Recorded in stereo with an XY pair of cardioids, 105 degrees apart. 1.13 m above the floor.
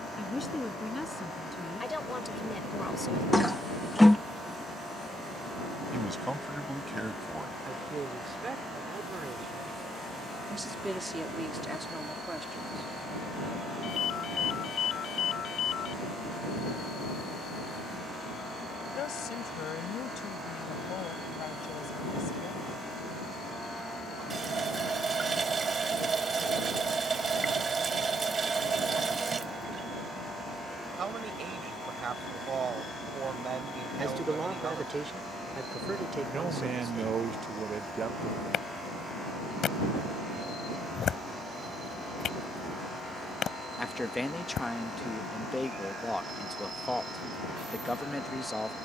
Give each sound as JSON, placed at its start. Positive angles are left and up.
{"t": 0.2, "sound": "a woman speaking", "azimuth_deg": 15}
{"t": 1.8, "sound": "a woman speaking", "azimuth_deg": 15}
{"t": 3.3, "sound": "a toilet flushing", "azimuth_deg": 5}
{"t": 5.9, "sound": "a man speaking", "azimuth_deg": -5}
{"t": 7.7, "sound": "a man speaking", "azimuth_deg": -35}
{"t": 10.5, "sound": "a woman speaking", "azimuth_deg": -15}
{"t": 13.8, "sound": "a ringtone", "azimuth_deg": 60}
{"t": 18.9, "sound": "a woman speaking", "azimuth_deg": 70}
{"t": 24.3, "sound": "a running tap", "azimuth_deg": -35}
{"t": 31.0, "sound": "a man speaking", "azimuth_deg": -50}
{"t": 34.0, "sound": "a man speaking", "azimuth_deg": -25}
{"t": 36.3, "sound": "a man speaking", "azimuth_deg": -50}
{"t": 38.5, "sound": "a clap", "azimuth_deg": 55}
{"t": 43.8, "sound": "a man speaking", "azimuth_deg": 10}